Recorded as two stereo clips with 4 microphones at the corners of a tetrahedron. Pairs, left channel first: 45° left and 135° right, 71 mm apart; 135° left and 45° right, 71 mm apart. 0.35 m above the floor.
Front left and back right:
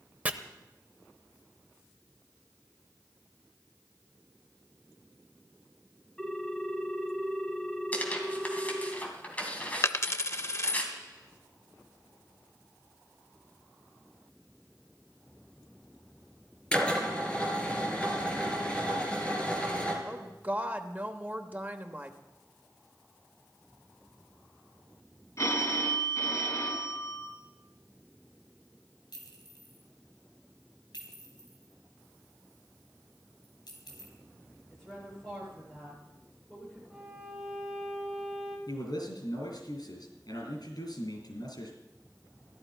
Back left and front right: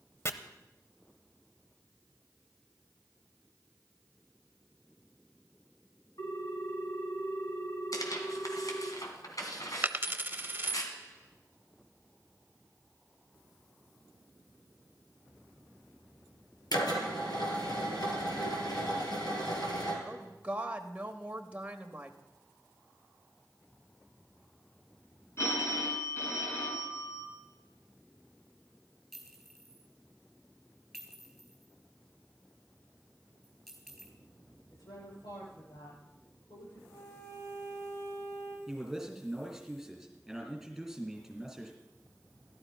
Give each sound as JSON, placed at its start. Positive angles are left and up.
{"t": 0.2, "sound": "chopping", "azimuth_deg": 165, "distance_m": 0.8}
{"t": 6.2, "sound": "a ringtone", "azimuth_deg": 125, "distance_m": 1.6}
{"t": 7.9, "sound": "tearing paper", "azimuth_deg": 115, "distance_m": 2.5}
{"t": 9.8, "sound": "a dropped coin", "azimuth_deg": 10, "distance_m": 0.5}
{"t": 16.7, "sound": "a drill", "azimuth_deg": 120, "distance_m": 3.5}
{"t": 20.1, "sound": "a woman speaking", "azimuth_deg": -95, "distance_m": 0.9}
{"t": 25.4, "sound": "a phone ringing", "azimuth_deg": 85, "distance_m": 3.0}
{"t": 29.1, "sound": "a clink", "azimuth_deg": 45, "distance_m": 3.5}
{"t": 34.7, "sound": "a woman speaking", "azimuth_deg": 125, "distance_m": 9.5}
{"t": 36.9, "sound": "a violin", "azimuth_deg": 150, "distance_m": 8.5}
{"t": 38.7, "sound": "a man speaking", "azimuth_deg": 40, "distance_m": 4.0}